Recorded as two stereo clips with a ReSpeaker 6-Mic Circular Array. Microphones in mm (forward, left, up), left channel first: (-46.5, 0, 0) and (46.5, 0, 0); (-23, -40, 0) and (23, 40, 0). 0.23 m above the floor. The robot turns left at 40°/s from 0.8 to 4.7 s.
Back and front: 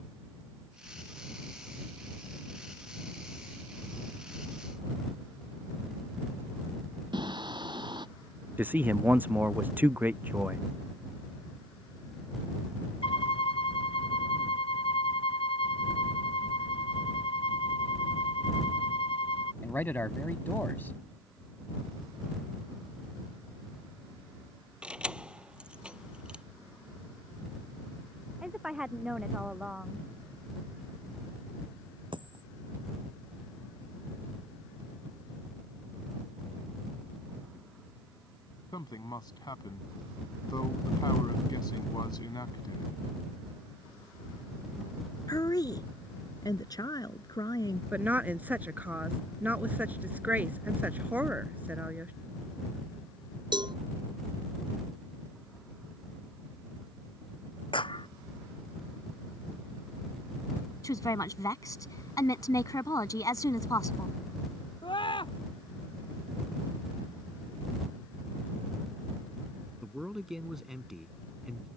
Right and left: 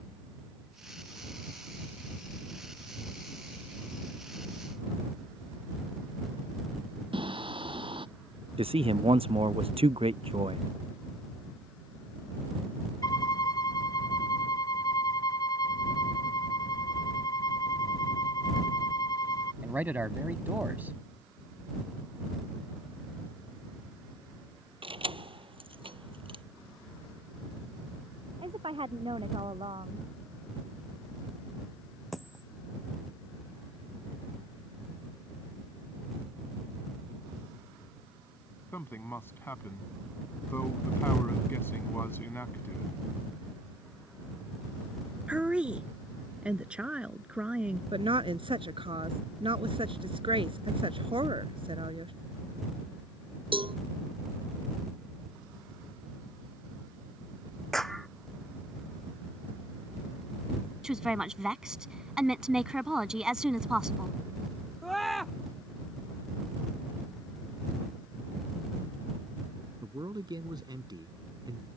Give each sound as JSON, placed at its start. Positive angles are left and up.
{"t": 7.1, "sound": "singing", "azimuth_deg": 35}
{"t": 8.6, "sound": "a man speaking", "azimuth_deg": 70}
{"t": 13.0, "sound": "a violin", "azimuth_deg": -165}
{"t": 19.6, "sound": "a man speaking", "azimuth_deg": 120}
{"t": 24.8, "sound": "keys jangling", "azimuth_deg": 80}
{"t": 28.4, "sound": "a woman speaking", "azimuth_deg": 80}
{"t": 32.1, "sound": "a dropped coin", "azimuth_deg": -30}
{"t": 38.7, "sound": "a man speaking", "azimuth_deg": -175}
{"t": 45.3, "sound": "a woman speaking", "azimuth_deg": 135}
{"t": 47.9, "sound": "a woman speaking", "azimuth_deg": 70}
{"t": 53.5, "sound": "a cowbell", "azimuth_deg": 35}
{"t": 57.7, "sound": "a clap", "azimuth_deg": 155}
{"t": 60.8, "sound": "a woman speaking", "azimuth_deg": 140}
{"t": 64.8, "sound": "a scream", "azimuth_deg": 150}
{"t": 69.8, "sound": "a man speaking", "azimuth_deg": 85}